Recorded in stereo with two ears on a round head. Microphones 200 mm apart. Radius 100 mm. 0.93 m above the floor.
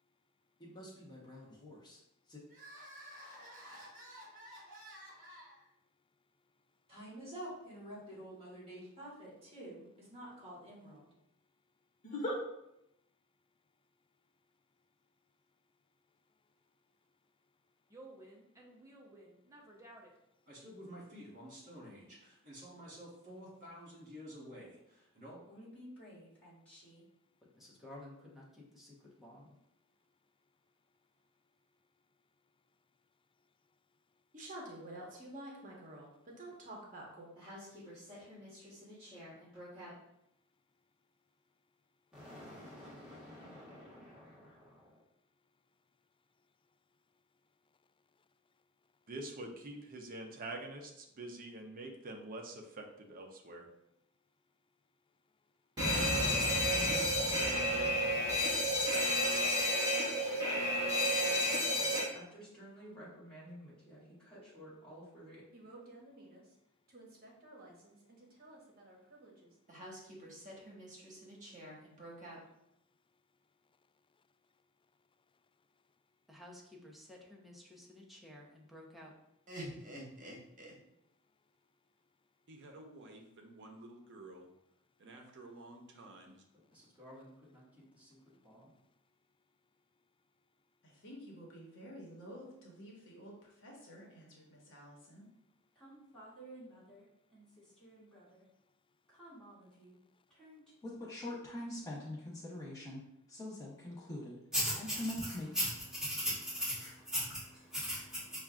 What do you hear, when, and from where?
0.6 s a man speaking: 20° left (ahead or behind), 0.8 m
2.5 s crying: 40° right (ahead or behind), 1.2 m
6.9 s a woman speaking: 30° right (ahead or behind), 1.7 m
9.0 s a woman speaking: 30° right (ahead or behind), 1.3 m
12.0 s a giggle: 35° left (ahead or behind), 1.0 m
17.9 s a woman speaking: 15° right (ahead or behind), 0.6 m
20.5 s a man speaking: 40° right (ahead or behind), 1.8 m
25.5 s a woman speaking: 10° left (ahead or behind), 1.8 m
27.4 s a man speaking: centre (ahead or behind), 0.9 m
34.3 s a woman speaking: 35° right (ahead or behind), 0.7 m
37.4 s a woman speaking: 25° right (ahead or behind), 1.5 m
42.1 s an explosion: 5° right (ahead or behind), 1.4 m
49.1 s a man speaking: 40° right (ahead or behind), 0.5 m
55.8 s a fire alarm: 20° right (ahead or behind), 1.7 m
62.1 s a woman speaking: 5° left (ahead or behind), 2 m
65.5 s a woman speaking: 45° right (ahead or behind), 1.1 m
69.7 s a woman speaking: 35° right (ahead or behind), 1.0 m
76.3 s a woman speaking: centre (ahead or behind), 0.7 m
79.5 s laughter: 40° right (ahead or behind), 0.9 m
82.5 s a man speaking: 55° right (ahead or behind), 0.6 m
86.5 s a man speaking: 10° right (ahead or behind), 1.5 m
90.8 s a woman speaking: 60° left (ahead or behind), 1.1 m
95.8 s a woman speaking: 5° left (ahead or behind), 1.9 m
100.8 s a woman speaking: 15° left (ahead or behind), 0.8 m
104.5 s writing: 5° right (ahead or behind), 1.3 m